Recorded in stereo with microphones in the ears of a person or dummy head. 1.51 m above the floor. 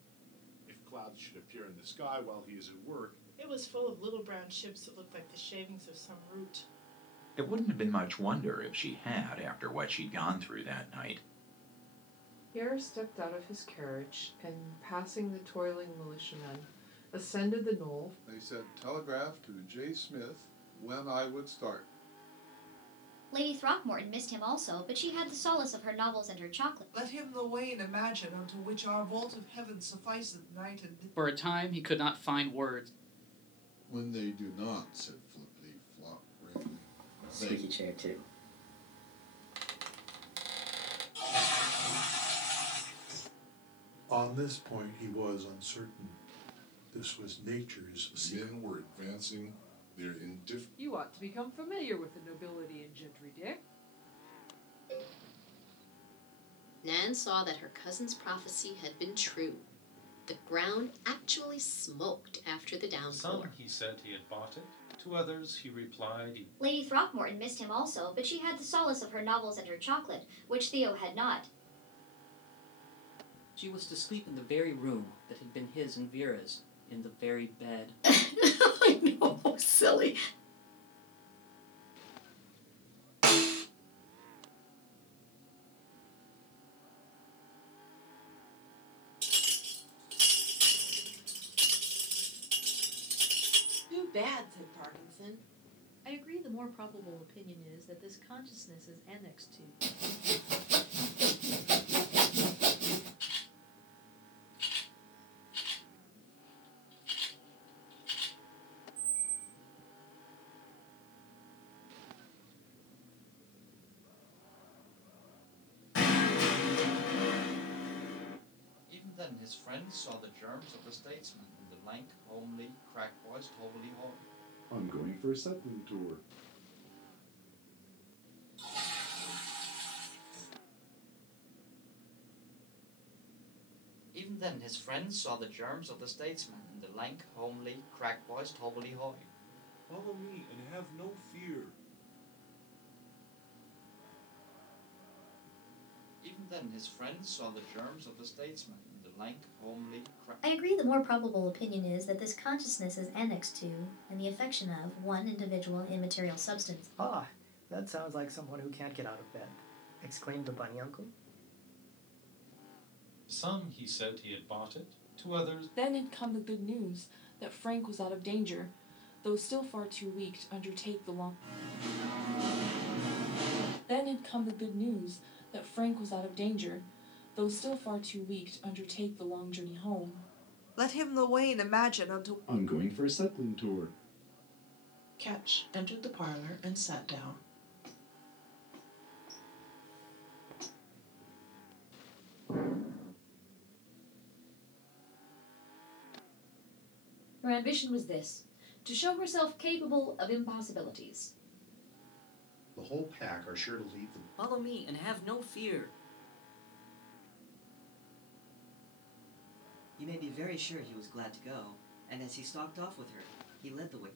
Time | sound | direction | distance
0.7 | a man speaking | 10° right (ahead or behind) | 1.8 m
3.4 | a woman speaking | 40° right (ahead or behind) | 1.9 m
7.4 | a man speaking | 10° right (ahead or behind) | 0.7 m
12.5 | a woman speaking | 10° left (ahead or behind) | 0.8 m
18.3 | a man speaking | 10° right (ahead or behind) | 1.4 m
23.3 | a woman speaking | 65° right (ahead or behind) | 0.8 m
26.9 | a woman speaking | 35° right (ahead or behind) | 2.5 m
31.2 | a man speaking | centre (ahead or behind) | 0.7 m
33.9 | a man speaking | 45° left (ahead or behind) | 1.2 m
36.5 | a squeak | 60° right (ahead or behind) | 0.8 m
41.1 | a toilet flushing | 15° left (ahead or behind) | 1.9 m
44.1 | a man speaking | 65° right (ahead or behind) | 1.2 m
48.1 | a man speaking | 30° right (ahead or behind) | 1.8 m
50.8 | a woman speaking | 5° left (ahead or behind) | 0.6 m
54.9 | a cowbell | 10° right (ahead or behind) | 2.5 m
56.8 | a woman speaking | 65° left (ahead or behind) | 0.9 m
63.1 | a man speaking | 15° left (ahead or behind) | 1.4 m
66.6 | a woman speaking | 40° right (ahead or behind) | 1.4 m
73.6 | a man speaking | 65° left (ahead or behind) | 0.6 m
78.0 | a giggle | 70° left (ahead or behind) | 0.9 m
83.2 | a snare drum | 60° right (ahead or behind) | 0.8 m
89.2 | a clink | 30° right (ahead or behind) | 2.5 m
93.9 | a woman speaking | 40° right (ahead or behind) | 1.5 m
96.0 | a woman speaking | centre (ahead or behind) | 1.1 m
99.8 | sawing | 35° right (ahead or behind) | 1.1 m
103.2 | a camera shutter | 20° left (ahead or behind) | 2 m
109.0 | a squeak | 30° right (ahead or behind) | 2.5 m
116.0 | knocking | 70° left (ahead or behind) | 1.0 m
118.9 | a man speaking | 20° right (ahead or behind) | 2 m
124.7 | a man speaking | 55° right (ahead or behind) | 0.7 m
128.6 | a toilet flushing | 25° right (ahead or behind) | 1.9 m
134.1 | a man speaking | 45° right (ahead or behind) | 1.7 m
139.9 | a man speaking | 20° left (ahead or behind) | 1.6 m
146.2 | a man speaking | 40° right (ahead or behind) | 2 m
150.4 | a woman speaking | 70° left (ahead or behind) | 1.1 m
157.0 | a man speaking | 15° right (ahead or behind) | 0.5 m
163.3 | a man speaking | 25° right (ahead or behind) | 2.5 m
165.8 | a woman speaking | 10° left (ahead or behind) | 1.0 m
171.4 | singing | 30° right (ahead or behind) | 0.8 m
173.9 | a woman speaking | 15° left (ahead or behind) | 2 m
180.8 | a woman speaking | 75° left (ahead or behind) | 0.5 m
182.5 | a man speaking | 35° left (ahead or behind) | 1.4 m
185.2 | a woman speaking | 20° right (ahead or behind) | 2 m
187.8 | a squeak | 25° right (ahead or behind) | 1.5 m
192.5 | an explosion | 15° left (ahead or behind) | 1.1 m
197.4 | a woman speaking | 50° left (ahead or behind) | 0.8 m
202.8 | a man speaking | centre (ahead or behind) | 2.0 m
204.4 | a man speaking | 75° left (ahead or behind) | 0.8 m
210.0 | a man speaking | 50° right (ahead or behind) | 1.9 m